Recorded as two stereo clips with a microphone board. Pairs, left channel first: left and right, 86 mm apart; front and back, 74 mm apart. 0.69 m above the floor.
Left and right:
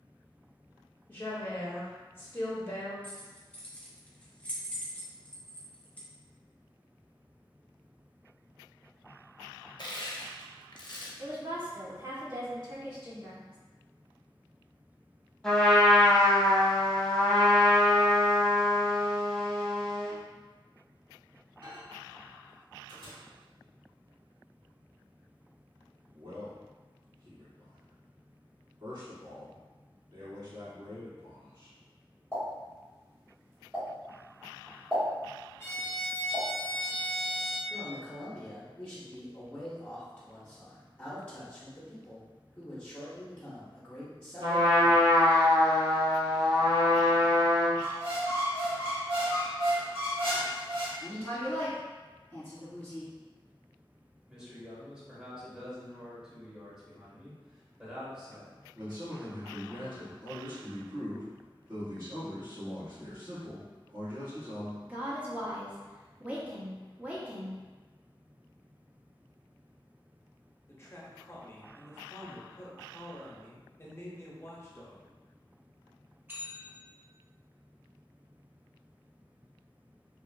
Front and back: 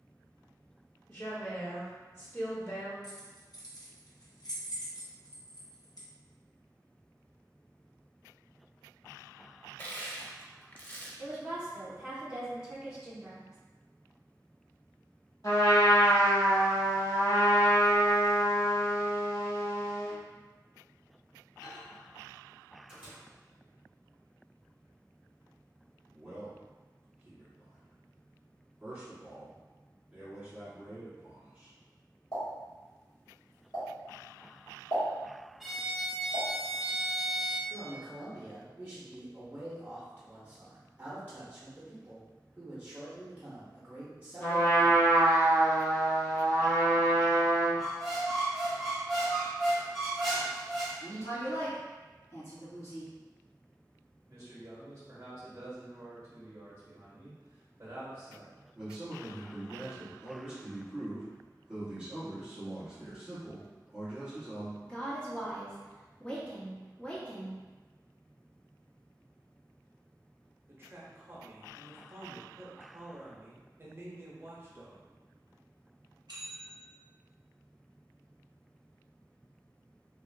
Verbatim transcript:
Javert, still bell. It was Roscoe with half a dozen Turkish gin drums. Well, he replied, first of all, there was that raid upon us. You're on the Columbia. We should be away off to one star, out of touch with the people who would shortly become a great settlement. Anytime you like, answered the woozy. Mister Young is perhaps a dozen or two yards behind me, but out of sight. When some of them have been granted, others can be proved, though these others, so long as they are simple, are just as um. God is wise. Waken, waken. The trap caught me, and the founder put a collar on me and made me a watchdog.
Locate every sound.
1.1 s a woman speaking: 35° left, 0.6 m
3.0 s keys jangling: 15° left, 0.6 m
9.8 s crushing: 60° left, 0.5 m
11.2 s a woman speaking: 100° right, 1.7 m
15.4 s a trumpet: 10° left, 0.7 m
21.6 s a microwave: 95° right, 1.9 m
26.1 s a man speaking: 105° right, 1.9 m
32.3 s a pop: 25° right, 1.4 m
35.6 s a violin: 90° left, 0.6 m
37.7 s a man speaking: 145° left, 0.6 m
44.4 s a trumpet: 65° right, 0.9 m
47.8 s a squeak: 90° right, 1.0 m
51.0 s a woman speaking: 20° left, 1.7 m
54.3 s a man speaking: 165° right, 0.8 m
58.8 s a man speaking: 110° right, 1.7 m
64.8 s a woman speaking: 45° right, 0.7 m
70.7 s a man speaking: 140° left, 0.6 m
76.3 s a bell: 160° right, 0.6 m